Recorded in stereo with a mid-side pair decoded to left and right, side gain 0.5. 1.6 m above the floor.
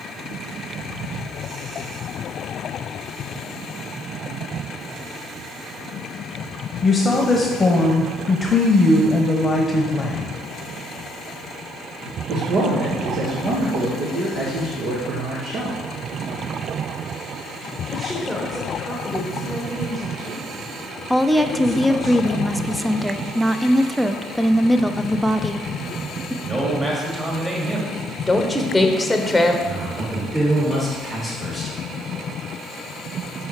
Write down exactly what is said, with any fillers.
You saw this form between you and the lighted lamp. Das Wochenende ist das Wochenende für ihr als ein Stuhl von einer Stadt. All the activity of breathing must be centered, not in the throat, but in the middle of the body. No, Master Tom, it ain't him. Don't you think, said Tramp? The bill must pass first.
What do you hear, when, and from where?
6.8 s a woman speaking: 25° left, 1.0 m
12.3 s a man speaking: 65° right, 1.3 m
17.9 s a woman speaking: 10° right, 1.4 m
21.1 s a woman speaking: 5° right, 0.5 m
26.4 s a man speaking: 15° right, 2.5 m
28.3 s a woman speaking: 5° left, 1.1 m
29.6 s a man speaking: 25° right, 2.5 m